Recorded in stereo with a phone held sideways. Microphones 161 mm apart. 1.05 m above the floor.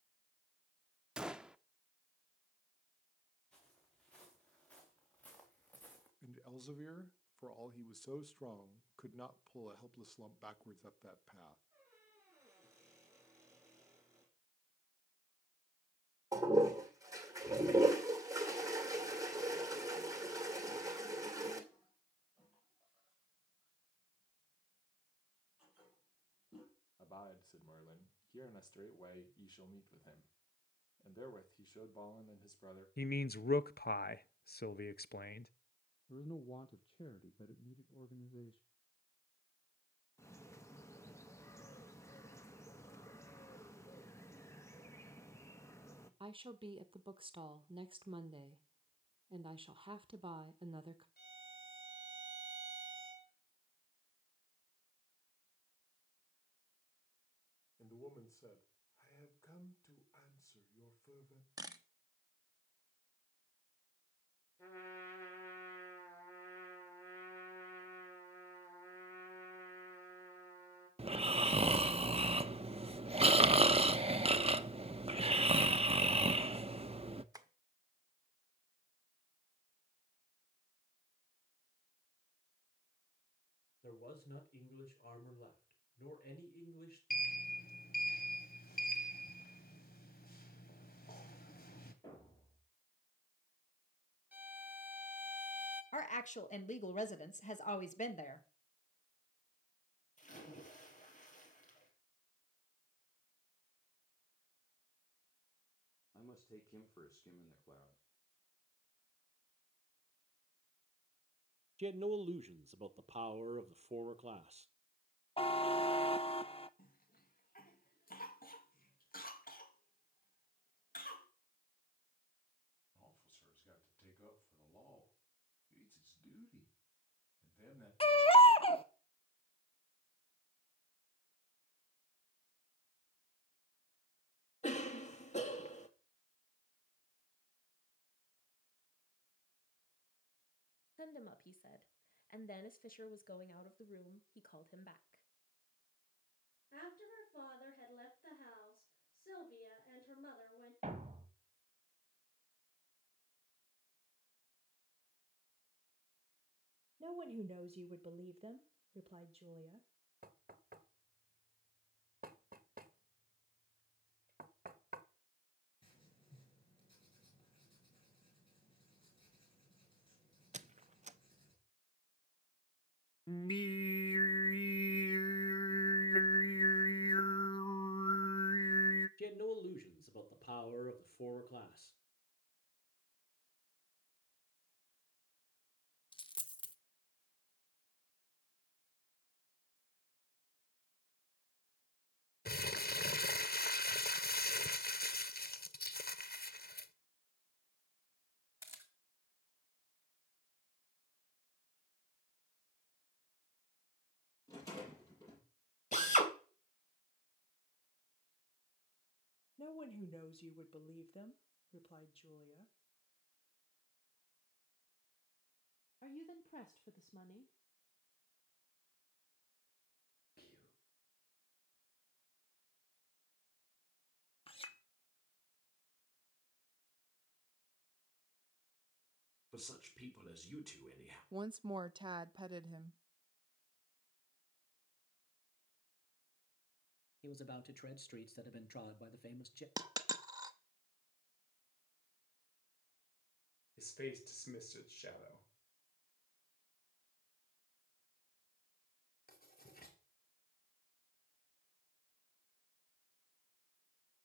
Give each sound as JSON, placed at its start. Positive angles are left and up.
{"t": 1.2, "sound": "a gunshot", "side_deg": -5, "distance_m": 0.6}
{"t": 3.5, "sound": "footsteps", "side_deg": 5, "distance_m": 7.0}
{"t": 6.2, "sound": "a man speaking", "side_deg": 0, "distance_m": 0.9}
{"t": 11.7, "sound": "a squeak", "side_deg": -15, "distance_m": 9.0}
{"t": 16.3, "sound": "a toilet flushing", "side_deg": -20, "distance_m": 2.0}
{"t": 21.7, "sound": "a toilet flushing", "side_deg": -5, "distance_m": 8.5}
{"t": 27.0, "sound": "a man speaking", "side_deg": 25, "distance_m": 2.5}
{"t": 33.0, "sound": "a man speaking", "side_deg": 80, "distance_m": 0.6}
{"t": 36.1, "sound": "a man speaking", "side_deg": 35, "distance_m": 0.8}
{"t": 40.2, "sound": "a bird", "side_deg": 20, "distance_m": 1.1}
{"t": 46.2, "sound": "a woman speaking", "side_deg": -30, "distance_m": 1.0}
{"t": 51.2, "sound": "a violin", "side_deg": 75, "distance_m": 5.5}
{"t": 57.8, "sound": "a man speaking", "side_deg": 20, "distance_m": 3.5}
{"t": 61.6, "sound": "a camera shutter", "side_deg": -25, "distance_m": 1.0}
{"t": 64.6, "sound": "a trumpet", "side_deg": 15, "distance_m": 4.5}
{"t": 71.0, "sound": "snoring", "side_deg": -40, "distance_m": 0.7}
{"t": 77.3, "sound": "tapping", "side_deg": -25, "distance_m": 1.0}
{"t": 83.8, "sound": "a man speaking", "side_deg": 80, "distance_m": 4.0}
{"t": 87.1, "sound": "a sliding door", "side_deg": 70, "distance_m": 1.7}
{"t": 92.0, "sound": "a thud", "side_deg": 20, "distance_m": 8.0}
{"t": 94.3, "sound": "a violin", "side_deg": -10, "distance_m": 1.6}
{"t": 95.9, "sound": "a woman speaking", "side_deg": 50, "distance_m": 1.4}
{"t": 100.2, "sound": "a splash", "side_deg": 50, "distance_m": 4.0}
{"t": 106.1, "sound": "a man speaking", "side_deg": 20, "distance_m": 2.5}
{"t": 111.8, "sound": "a man speaking", "side_deg": -40, "distance_m": 0.9}
{"t": 115.4, "sound": "a buzzer", "side_deg": 35, "distance_m": 0.6}
{"t": 116.8, "sound": "a cough", "side_deg": 65, "distance_m": 1.9}
{"t": 123.0, "sound": "a man speaking", "side_deg": 10, "distance_m": 8.0}
{"t": 128.0, "sound": "a baby crying", "side_deg": 35, "distance_m": 0.9}
{"t": 134.6, "sound": "a cough", "side_deg": 45, "distance_m": 1.9}
{"t": 141.0, "sound": "a woman speaking", "side_deg": 60, "distance_m": 1.5}
{"t": 146.7, "sound": "a woman speaking", "side_deg": 60, "distance_m": 4.0}
{"t": 150.8, "sound": "a thud", "side_deg": -45, "distance_m": 1.5}
{"t": 157.0, "sound": "a woman speaking", "side_deg": -40, "distance_m": 1.4}
{"t": 160.2, "sound": "knocking", "side_deg": -60, "distance_m": 1.0}
{"t": 165.8, "sound": "writing", "side_deg": 30, "distance_m": 7.5}
{"t": 170.5, "sound": "a squeak", "side_deg": -45, "distance_m": 0.5}
{"t": 173.3, "sound": "singing", "side_deg": 30, "distance_m": 0.7}
{"t": 179.2, "sound": "a man speaking", "side_deg": 70, "distance_m": 2.5}
{"t": 186.1, "sound": "a dropped coin", "side_deg": 30, "distance_m": 0.7}
{"t": 192.4, "sound": "crumpling", "side_deg": 75, "distance_m": 0.6}
{"t": 198.6, "sound": "a camera shutter", "side_deg": -15, "distance_m": 1.9}
{"t": 204.5, "sound": "a rattle", "side_deg": 20, "distance_m": 7.5}
{"t": 205.9, "sound": "a drill", "side_deg": 50, "distance_m": 3.0}
{"t": 209.6, "sound": "a woman speaking", "side_deg": 35, "distance_m": 2.0}
{"t": 216.0, "sound": "a woman speaking", "side_deg": 50, "distance_m": 1.2}
{"t": 220.4, "sound": "whispering", "side_deg": 75, "distance_m": 1.5}
{"t": 224.5, "sound": "a clink", "side_deg": 35, "distance_m": 1.0}
{"t": 229.5, "sound": "a man speaking", "side_deg": 0, "distance_m": 4.5}
{"t": 231.3, "sound": "a woman speaking", "side_deg": -30, "distance_m": 0.5}
{"t": 237.2, "sound": "a man speaking", "side_deg": 75, "distance_m": 1.5}
{"t": 239.8, "sound": "a dropped coin", "side_deg": -25, "distance_m": 0.8}
{"t": 243.8, "sound": "a man speaking", "side_deg": 85, "distance_m": 4.5}
{"t": 249.3, "sound": "writing", "side_deg": 70, "distance_m": 5.0}